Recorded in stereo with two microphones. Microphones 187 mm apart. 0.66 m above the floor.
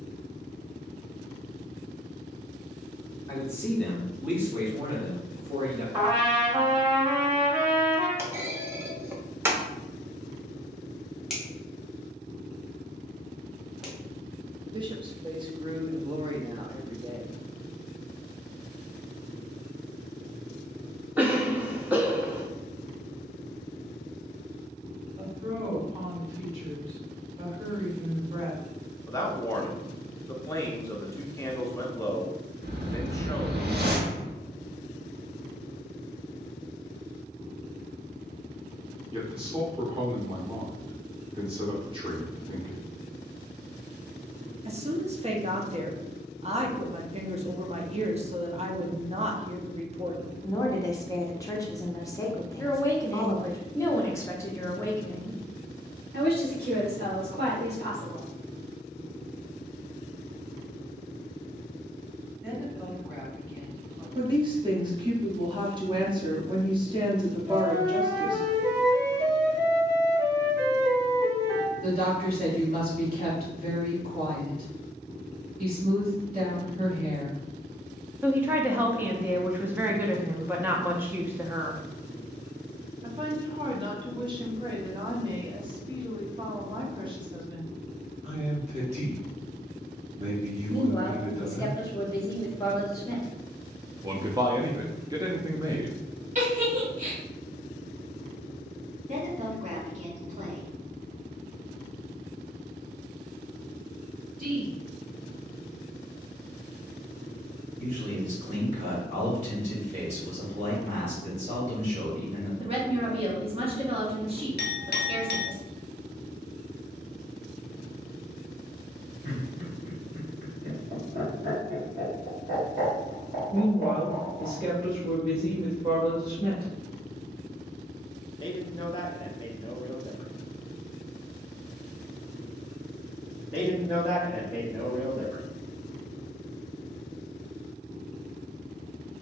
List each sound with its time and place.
3.3 s a man speaking: 20° left (ahead or behind), 1.0 m; by 5.8 s 35° right (ahead or behind), 1.8 m
5.9 s a trumpet: 15° right (ahead or behind), 1.8 m
8.2 s a clunk: 10° right (ahead or behind), 0.6 m
11.3 s a finger snap: centre (ahead or behind), 1.2 m
14.7 s a man speaking: 25° right (ahead or behind), 0.6 m
21.2 s a cough: 10° right (ahead or behind), 0.5 m
25.2 s a woman speaking: 30° right (ahead or behind), 1.8 m
29.1 s a man speaking: 15° left (ahead or behind), 0.7 m
32.6 s a whoosh: 60° right (ahead or behind), 0.9 m
39.1 s a man speaking: 30° right (ahead or behind), 1.5 m
44.6 s a woman speaking: 35° right (ahead or behind), 0.6 m
50.4 s a woman speaking: 15° left (ahead or behind), 0.7 m
52.6 s a woman speaking: 15° left (ahead or behind), 0.7 m
56.1 s a woman speaking: 60° right (ahead or behind), 1.3 m
62.4 s a woman speaking: 5° right (ahead or behind), 1.9 m
64.2 s a woman speaking: 25° right (ahead or behind), 0.9 m
67.5 s a flute: 20° right (ahead or behind), 1.2 m
71.8 s a woman speaking: 55° right (ahead or behind), 1.8 m
78.2 s a woman speaking: 10° right (ahead or behind), 0.6 m
83.0 s a woman speaking: 25° right (ahead or behind), 1.0 m
88.2 s a man speaking: 35° right (ahead or behind), 1.4 m
90.7 s a woman speaking: 20° left (ahead or behind), 1.0 m
94.0 s a man speaking: 20° right (ahead or behind), 0.5 m
96.3 s a giggle: 45° right (ahead or behind), 1.4 m
99.1 s a woman speaking: 40° right (ahead or behind), 1.3 m
104.4 s a woman speaking: 50° right (ahead or behind), 1.5 m
107.8 s a man speaking: 35° right (ahead or behind), 2.0 m
112.6 s a woman speaking: 30° right (ahead or behind), 1.0 m
114.6 s a clink: 60° left (ahead or behind), 0.7 m
119.2 s laughter: 40° right (ahead or behind), 1.9 m
123.5 s a woman speaking: 25° right (ahead or behind), 1.4 m
128.4 s a man speaking: 25° left (ahead or behind), 0.6 m
133.5 s a man speaking: 10° right (ahead or behind), 0.9 m